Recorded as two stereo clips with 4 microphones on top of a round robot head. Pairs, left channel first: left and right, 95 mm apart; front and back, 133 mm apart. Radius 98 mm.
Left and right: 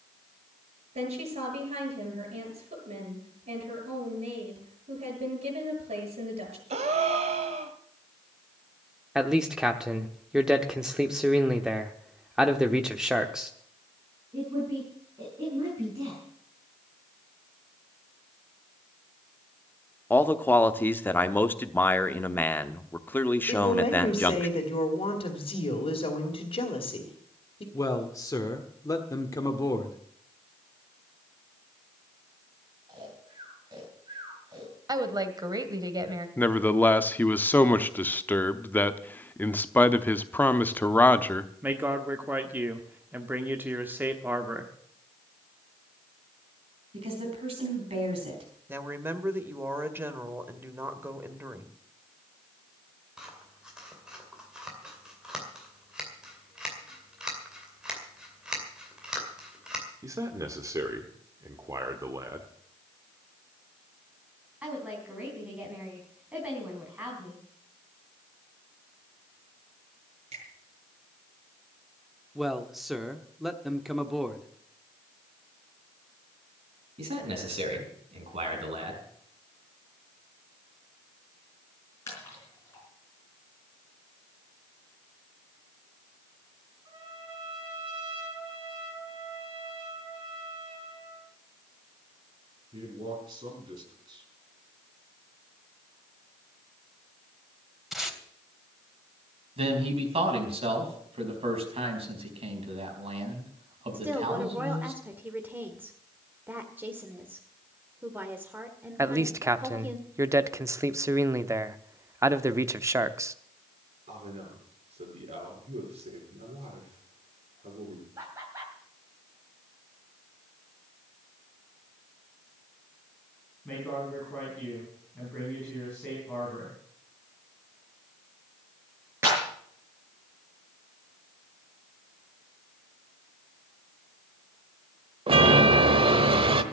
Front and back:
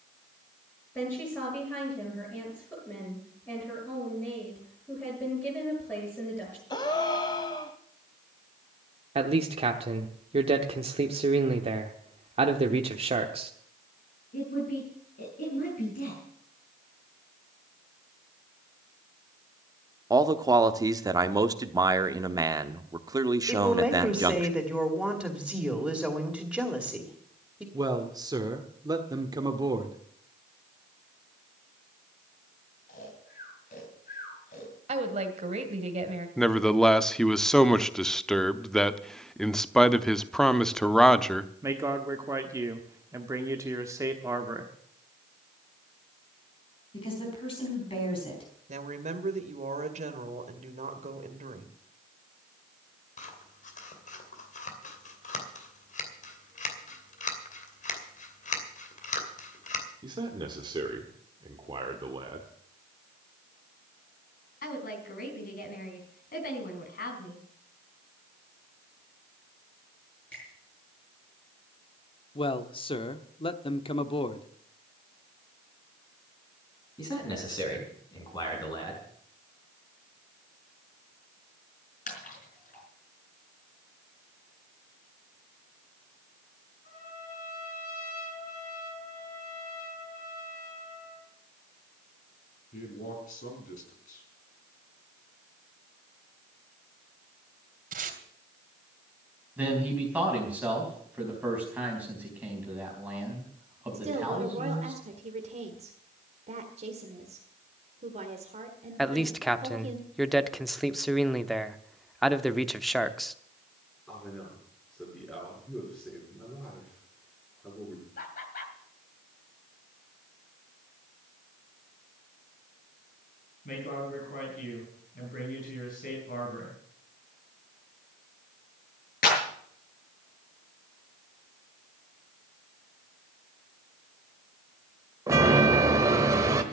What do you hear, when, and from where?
0.9 s a woman speaking: 80° right, 7.5 m
6.7 s a gasp: 65° right, 0.7 m
9.2 s a man speaking: 170° right, 1.1 m
14.3 s a woman speaking: 25° right, 7 m
20.1 s a man speaking: 140° left, 1.0 m
23.5 s a woman speaking: 90° left, 2.5 m
27.7 s a man speaking: 130° left, 1.5 m
32.9 s snoring: 30° right, 4 m
34.9 s a woman speaking: 135° right, 2 m
36.4 s a man speaking: 75° left, 0.8 m
41.6 s a man speaking: 140° right, 1.4 m
46.9 s a woman speaking: 55° right, 4.5 m
48.7 s a woman speaking: 155° right, 1.9 m
53.2 s scissors: 5° right, 2.5 m
60.0 s a man speaking: 135° right, 1.5 m
64.6 s a woman speaking: 10° right, 4.5 m
70.3 s a finger snap: 85° right, 6.5 m
72.3 s a man speaking: straight ahead, 1.0 m
77.0 s a man speaking: 65° right, 5 m
82.1 s a splash: 20° left, 5 m
86.8 s a trumpet: 30° right, 5.5 m
92.7 s a man speaking: 35° right, 4.5 m
97.9 s tape being pulled: straight behind, 3 m
99.6 s a man speaking: 100° right, 4.5 m
103.9 s a woman speaking: 155° right, 1.8 m
109.0 s a man speaking: 90° right, 0.8 m
114.1 s a man speaking: 85° right, 7 m
118.2 s laughter: 20° right, 3 m
123.7 s a man speaking: 10° left, 5 m
129.2 s a clap: 20° right, 8 m
135.3 s a chime: 110° right, 1.2 m